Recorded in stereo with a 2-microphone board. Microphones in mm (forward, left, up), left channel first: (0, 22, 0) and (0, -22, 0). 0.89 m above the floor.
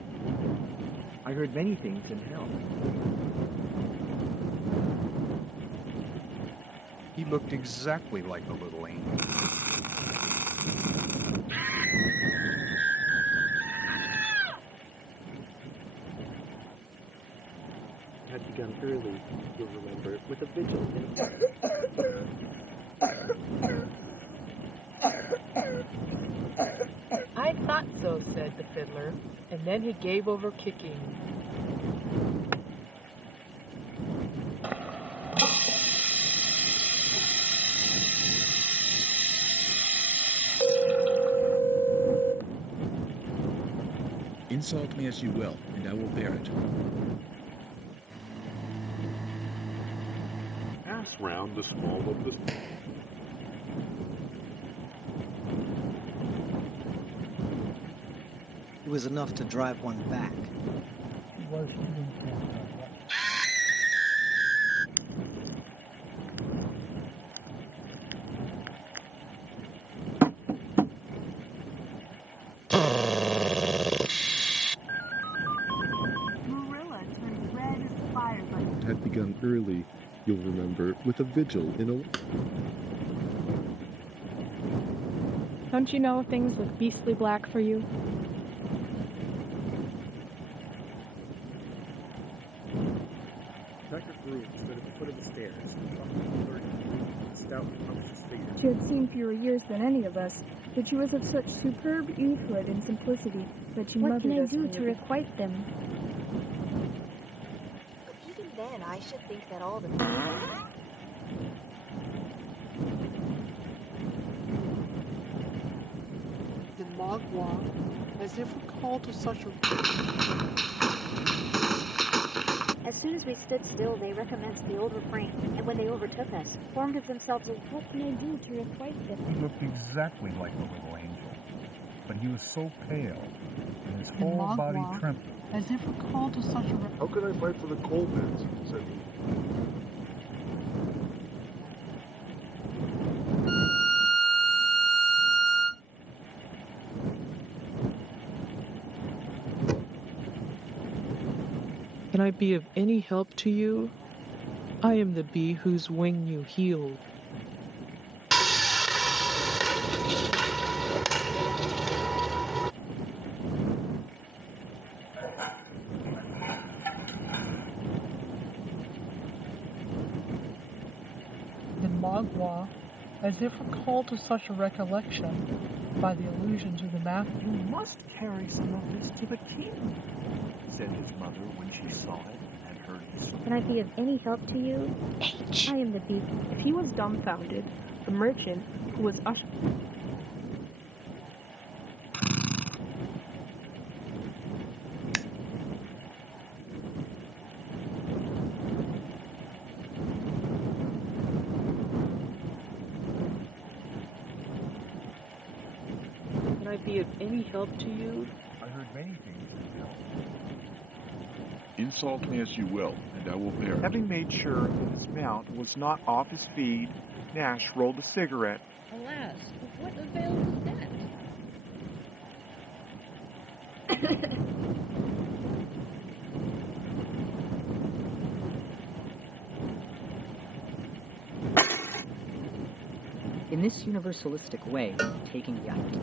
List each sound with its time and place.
1.2 s a man speaking: 40° right (ahead or behind)
7.2 s a man speaking: 5° left (ahead or behind)
9.2 s frying: 55° right (ahead or behind)
11.5 s a scream: 40° right (ahead or behind)
18.2 s a man speaking: 50° right (ahead or behind)
21.2 s a cough: 60° left (ahead or behind)
27.4 s a woman speaking: 35° right (ahead or behind)
32.5 s a clap: 60° right (ahead or behind)
34.6 s a running tap: 30° right (ahead or behind)
40.6 s a phone ringing: 60° left (ahead or behind)
44.5 s a man speaking: 10° right (ahead or behind)
48.1 s a microwave: centre (ahead or behind)
50.9 s a man speaking: 50° left (ahead or behind)
52.5 s a gunshot: 5° left (ahead or behind)
58.9 s a man speaking: 20° right (ahead or behind)
61.3 s a man speaking: 65° left (ahead or behind)
63.1 s a scream: 5° right (ahead or behind)
65.0 s a pop: 50° right (ahead or behind)
70.2 s tapping: 60° right (ahead or behind)
72.7 s a drill: 20° left (ahead or behind)
74.9 s a ringtone: 70° left (ahead or behind)
76.5 s a woman speaking: 75° left (ahead or behind)
78.8 s a man speaking: 10° left (ahead or behind)
82.1 s a pop: centre (ahead or behind)
85.7 s a woman speaking: 30° right (ahead or behind)
93.9 s a man speaking: 70° left (ahead or behind)
98.6 s a woman speaking: 65° right (ahead or behind)
104.0 s a woman speaking: 45° right (ahead or behind)
108.1 s a woman speaking: 10° right (ahead or behind)
110.0 s a cupboard door: 70° left (ahead or behind)
116.7 s a woman speaking: 10° right (ahead or behind)
119.6 s a gunshot: 15° left (ahead or behind)
122.8 s a woman speaking: 45° right (ahead or behind)
127.7 s a woman speaking: 35° left (ahead or behind)
129.3 s a man speaking: 75° right (ahead or behind)
134.2 s a woman speaking: 20° left (ahead or behind)
137.0 s a man speaking: 25° right (ahead or behind)
143.5 s a violin: 25° left (ahead or behind)
149.7 s knocking: 15° left (ahead or behind)
152.1 s a woman speaking: 15° left (ahead or behind)
158.3 s sawing: 5° right (ahead or behind)
165.2 s dishes clattering: 65° left (ahead or behind)
171.8 s a woman speaking: 30° right (ahead or behind)
177.4 s a man speaking: 65° right (ahead or behind)
183.5 s a woman speaking: 50° right (ahead or behind)
185.2 s whispering: 15° right (ahead or behind)
186.5 s a woman speaking: 45° left (ahead or behind)
192.1 s a drill: 30° left (ahead or behind)
195.1 s scissors: 15° right (ahead or behind)
206.6 s a woman speaking: 35° right (ahead or behind)
208.6 s a man speaking: 55° right (ahead or behind)
211.8 s a man speaking: 35° right (ahead or behind)
213.8 s a man speaking: 50° left (ahead or behind)
218.9 s a woman speaking: 25° left (ahead or behind)
223.9 s laughter: 60° right (ahead or behind)
231.6 s breaking glass: 90° left
233.5 s a man speaking: 30° left (ahead or behind)
235.0 s a cowbell: 10° right (ahead or behind)